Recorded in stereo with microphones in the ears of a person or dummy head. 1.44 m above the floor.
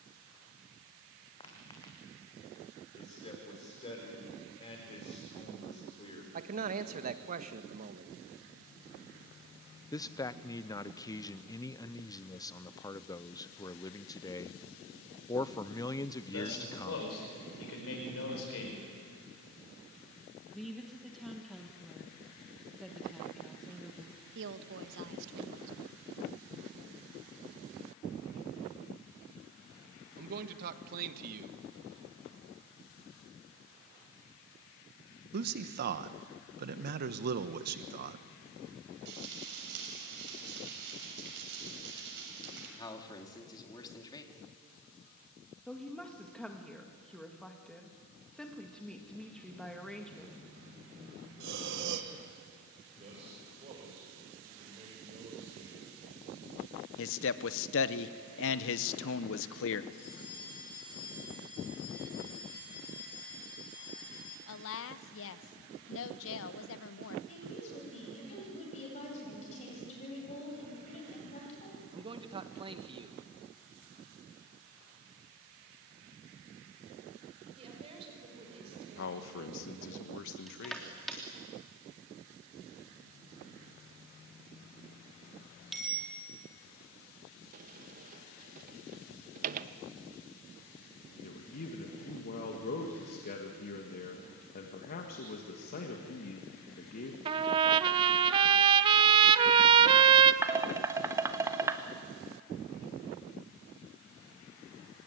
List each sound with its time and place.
1.4 s footsteps: 30° left (ahead or behind), 3.5 m; by 2.6 s 20° left (ahead or behind), 3.5 m
2.9 s a man speaking: 30° left (ahead or behind), 5 m
6.3 s a man speaking: 40° right (ahead or behind), 1.1 m
9.9 s a man speaking: 20° left (ahead or behind), 0.6 m
16.3 s a man speaking: 85° left, 5 m
20.5 s a woman speaking: centre (ahead or behind), 1.5 m
24.4 s a woman speaking: 65° right (ahead or behind), 1.4 m
30.2 s a man speaking: 50° right (ahead or behind), 1.3 m
35.3 s a man speaking: 50° right (ahead or behind), 1.0 m
39.0 s frying: 60° right (ahead or behind), 7 m
42.8 s a man speaking: 20° left (ahead or behind), 2.5 m
45.7 s a woman speaking: 5° left (ahead or behind), 1.6 m
51.4 s breathing: 60° right (ahead or behind), 1.4 m
53.0 s a man speaking: 35° right (ahead or behind), 5 m
57.0 s a man speaking: 65° left (ahead or behind), 1.0 m
59.9 s a bell: 60° left (ahead or behind), 8 m
64.5 s a woman speaking: 75° left (ahead or behind), 1.1 m
67.3 s a woman speaking: 35° left (ahead or behind), 10 m
71.9 s a man speaking: 25° right (ahead or behind), 1.2 m
77.6 s a woman speaking: 30° right (ahead or behind), 5 m
79.0 s a man speaking: 65° left (ahead or behind), 1.5 m
80.5 s crushing: centre (ahead or behind), 3 m
85.7 s a bicycle bell: centre (ahead or behind), 2.5 m
87.5 s a sliding door: 45° right (ahead or behind), 0.9 m
91.2 s a man speaking: 50° left (ahead or behind), 1.7 m
97.2 s a trumpet: 25° right (ahead or behind), 0.8 m
100.4 s dishes clattering: 15° right (ahead or behind), 1.2 m